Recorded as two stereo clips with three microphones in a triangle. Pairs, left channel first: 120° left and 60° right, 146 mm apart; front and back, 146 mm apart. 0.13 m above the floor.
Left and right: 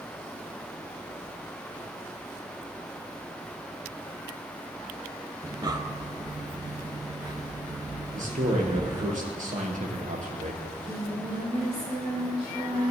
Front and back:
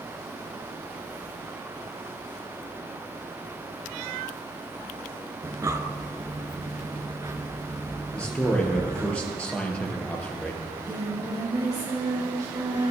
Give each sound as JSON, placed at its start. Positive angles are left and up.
{"t": 5.4, "sound": "breathing", "azimuth_deg": -115, "distance_m": 0.9}
{"t": 8.1, "sound": "a man speaking", "azimuth_deg": -80, "distance_m": 3.5}
{"t": 10.6, "sound": "singing", "azimuth_deg": -115, "distance_m": 5.0}